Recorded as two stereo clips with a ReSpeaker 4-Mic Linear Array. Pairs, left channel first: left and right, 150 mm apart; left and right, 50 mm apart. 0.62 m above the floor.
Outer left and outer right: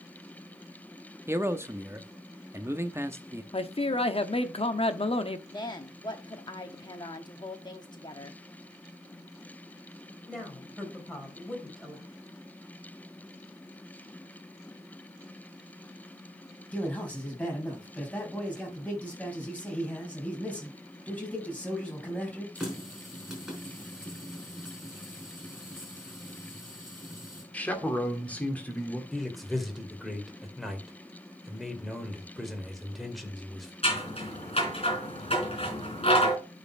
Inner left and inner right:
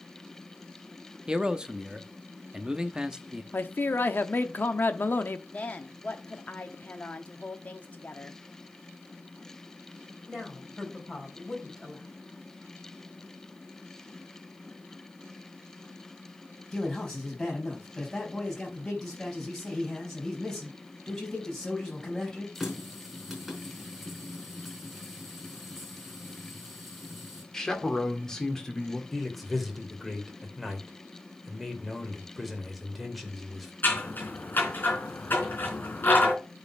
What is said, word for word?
He arose from Europe, and moving past the... I fear I have made Comrade Maloney... Then, what could I depend on to hold things together? Now, her papa wouldn't allow. Killing horses is bad enough, but if that boy has got the big dispatches he say he has, and he's missing, don't you think that soldiers will come after it? Chaperone seems to be what... Felix visited the Great at night and made known to the prisoner his intentions in his...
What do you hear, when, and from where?
1.3 s a man speaking: 15° right (ahead or behind), 0.7 m
3.5 s a man speaking: 40° left (ahead or behind), 0.9 m
5.5 s a woman speaking: 30° left (ahead or behind), 0.8 m
10.3 s a woman speaking: 5° left (ahead or behind), 3.5 m
16.7 s a man speaking: 10° left (ahead or behind), 4 m
22.6 s a running tap: 5° right (ahead or behind), 4.5 m
27.5 s a man speaking: 10° left (ahead or behind), 2.0 m
29.1 s a man speaking: centre (ahead or behind), 2.5 m
33.8 s scissors: 40° left (ahead or behind), 4 m